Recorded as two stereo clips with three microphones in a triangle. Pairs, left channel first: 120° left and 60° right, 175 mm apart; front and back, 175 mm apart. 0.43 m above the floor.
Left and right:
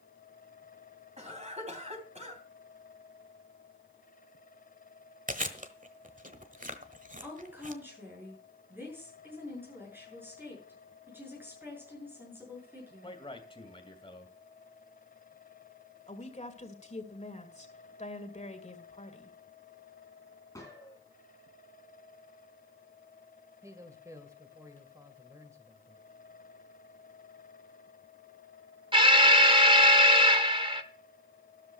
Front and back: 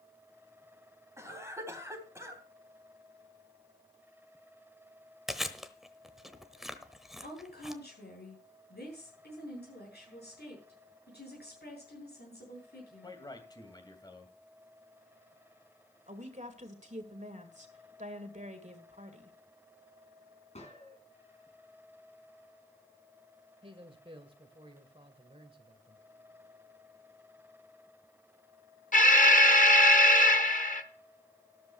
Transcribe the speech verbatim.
On the contrary, this is an intellectual state, which is expressed in a sensible figure. Quite right, too, my dear fellow. A week after the tea at the manse, Diana Barry gave a party. Pay those bills before your father learns about them.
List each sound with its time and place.
1.2 s a cough: 105° right, 3 m
5.3 s chewing: 90° right, 1.2 m
7.2 s a woman speaking: 20° left, 7 m
13.0 s a man speaking: 65° left, 2.5 m
16.1 s a woman speaking: 155° left, 2 m
20.6 s a gunshot: 50° left, 4 m
23.6 s a man speaking: 130° right, 1.8 m
28.9 s an alarm: 10° right, 1.0 m